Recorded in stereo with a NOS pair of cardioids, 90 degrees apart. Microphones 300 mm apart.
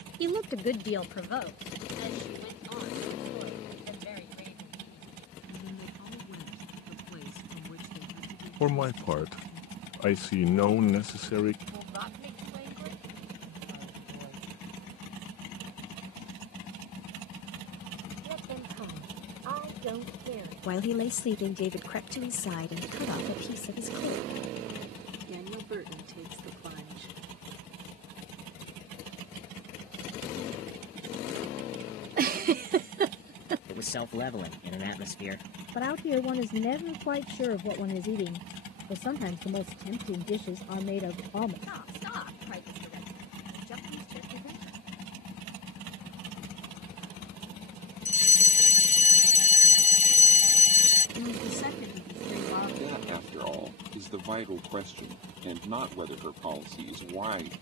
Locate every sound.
0.2 s a woman speaking: 45° right; by 5.1 s 65° left
5.5 s a woman speaking: 45° left
8.6 s a man speaking: 65° left
11.7 s a woman speaking: 65° right
18.2 s a woman speaking: 65° right
20.6 s a woman speaking: 50° left
25.3 s a woman speaking: 40° right
32.2 s a giggle: 30° right
33.7 s a man speaking: 30° left
35.8 s a woman speaking: 35° left
41.7 s a woman speaking: 65° left
48.0 s a fire alarm: 25° left
51.2 s a woman speaking: 35° left
52.8 s a man speaking: 20° right